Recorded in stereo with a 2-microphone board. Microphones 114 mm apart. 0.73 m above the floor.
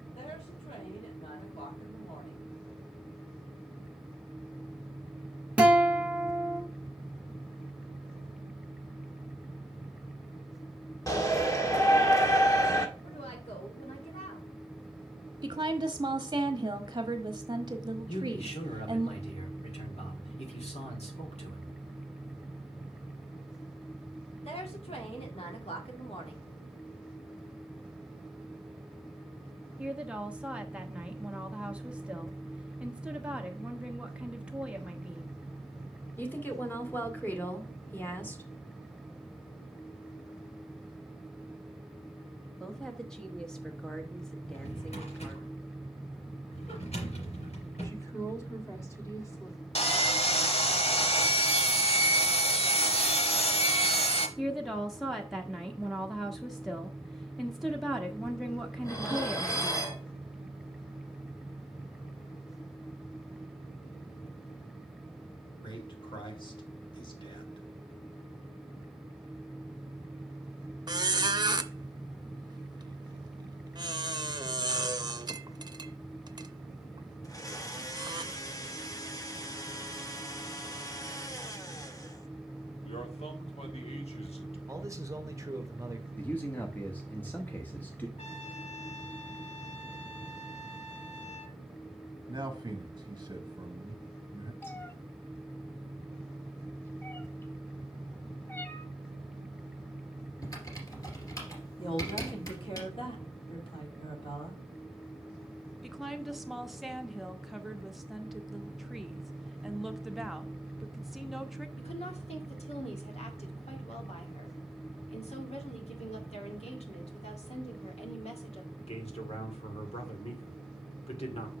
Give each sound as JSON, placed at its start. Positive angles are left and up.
{"t": 0.1, "sound": "a woman speaking", "side_deg": 75, "distance_m": 3.0}
{"t": 5.6, "sound": "a guitar", "side_deg": -15, "distance_m": 1.3}
{"t": 11.1, "sound": "a shout", "side_deg": 30, "distance_m": 1.8}
{"t": 13.0, "sound": "a woman speaking", "side_deg": 70, "distance_m": 3.5}
{"t": 15.4, "sound": "a woman speaking", "side_deg": -40, "distance_m": 1.4}
{"t": 18.1, "sound": "a man speaking", "side_deg": 70, "distance_m": 2.5}
{"t": 24.4, "sound": "a woman speaking", "side_deg": 60, "distance_m": 2.0}
{"t": 29.8, "sound": "a woman speaking", "side_deg": -10, "distance_m": 1.1}
{"t": 36.2, "sound": "a woman speaking", "side_deg": 15, "distance_m": 1.5}
{"t": 42.6, "sound": "a woman speaking", "side_deg": 5, "distance_m": 1.3}
{"t": 44.4, "sound": "a drawer", "side_deg": 70, "distance_m": 4.0}
{"t": 47.8, "sound": "a woman speaking", "side_deg": 25, "distance_m": 1.6}
{"t": 49.8, "sound": "sawing", "side_deg": 65, "distance_m": 1.0}
{"t": 54.4, "sound": "a woman speaking", "side_deg": 0, "distance_m": 0.8}
{"t": 58.8, "sound": "dishes clattering", "side_deg": 30, "distance_m": 2.5}
{"t": 65.6, "sound": "a man speaking", "side_deg": 45, "distance_m": 1.9}
{"t": 70.9, "sound": "a squeak", "side_deg": -35, "distance_m": 0.5}
{"t": 77.2, "sound": "a blender", "side_deg": 30, "distance_m": 0.8}
{"t": 82.8, "sound": "a man speaking", "side_deg": 65, "distance_m": 1.6}
{"t": 84.7, "sound": "a man speaking", "side_deg": -30, "distance_m": 1.0}
{"t": 86.1, "sound": "a man speaking", "side_deg": 15, "distance_m": 0.9}
{"t": 88.2, "sound": "a trumpet", "side_deg": 70, "distance_m": 1.1}
{"t": 92.3, "sound": "a man speaking", "side_deg": -30, "distance_m": 1.2}
{"t": 94.6, "sound": "a cat meowing", "side_deg": 20, "distance_m": 0.8}
{"t": 100.4, "sound": "typing on a keyboard", "side_deg": 30, "distance_m": 2.5}
{"t": 101.8, "sound": "a woman speaking", "side_deg": 50, "distance_m": 2.5}
{"t": 105.8, "sound": "a woman speaking", "side_deg": -5, "distance_m": 0.9}
{"t": 111.8, "sound": "a woman speaking", "side_deg": 65, "distance_m": 1.9}
{"t": 118.8, "sound": "a man speaking", "side_deg": 65, "distance_m": 2.0}